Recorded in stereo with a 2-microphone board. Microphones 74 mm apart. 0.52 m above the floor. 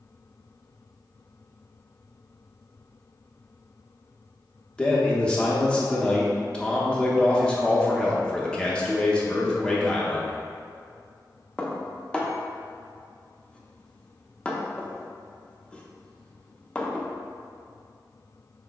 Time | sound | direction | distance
4.8 | a man speaking | 15° left (ahead or behind) | 0.7 m
11.6 | dishes clattering | 15° left (ahead or behind) | 0.5 m